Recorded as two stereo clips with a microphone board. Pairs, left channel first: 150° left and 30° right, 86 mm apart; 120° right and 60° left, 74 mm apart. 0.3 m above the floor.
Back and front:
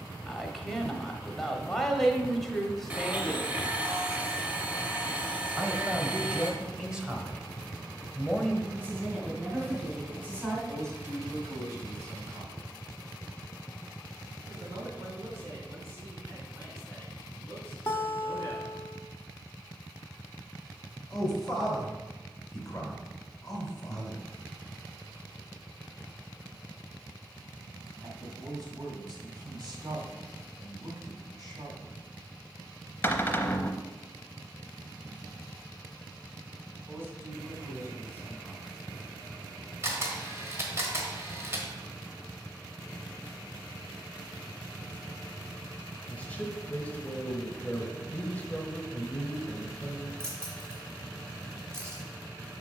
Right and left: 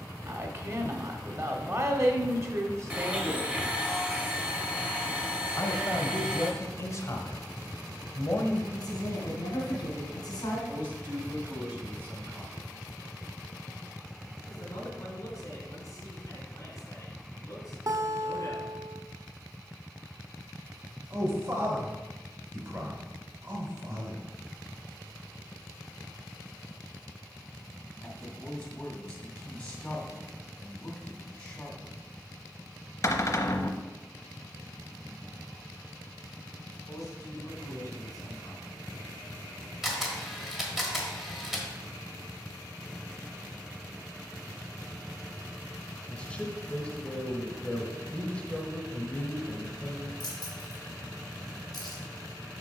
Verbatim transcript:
I cannot, without violating the truth, stand it. I have found good judgment is high. Morning pieces in it would never forget its disciples through the collision with some coffee. Because the moment one looks at it, one sees at a glance that it looks no doubt. Oh, Father, he cried. Oh, Father. At the boy's words, the king stopped and looked at him sharply. Both to the collision with some coffee. His chip placed together with the pair of being stronger and being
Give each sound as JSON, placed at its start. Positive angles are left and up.
{"t": 0.3, "sound": "a woman speaking", "azimuth_deg": 65, "distance_m": 1.0}
{"t": 2.9, "sound": "a blender", "azimuth_deg": 15, "distance_m": 0.9}
{"t": 5.5, "sound": "a man speaking", "azimuth_deg": -110, "distance_m": 1.2}
{"t": 8.7, "sound": "a woman speaking", "azimuth_deg": -100, "distance_m": 3.0}
{"t": 10.7, "sound": "a man speaking", "azimuth_deg": 10, "distance_m": 1.7}
{"t": 14.5, "sound": "a man speaking", "azimuth_deg": -80, "distance_m": 3.0}
{"t": 17.9, "sound": "a guitar", "azimuth_deg": 90, "distance_m": 0.7}
{"t": 21.1, "sound": "a man speaking", "azimuth_deg": 65, "distance_m": 2.0}
{"t": 28.0, "sound": "a man speaking", "azimuth_deg": -45, "distance_m": 2.0}
{"t": 33.0, "sound": "a cupboard door", "azimuth_deg": -145, "distance_m": 0.8}
{"t": 36.9, "sound": "a man speaking", "azimuth_deg": -85, "distance_m": 2.5}
{"t": 39.8, "sound": "a camera shutter", "azimuth_deg": -20, "distance_m": 1.4}
{"t": 46.1, "sound": "a man speaking", "azimuth_deg": -170, "distance_m": 1.1}
{"t": 50.2, "sound": "keys jangling", "azimuth_deg": -90, "distance_m": 3.5}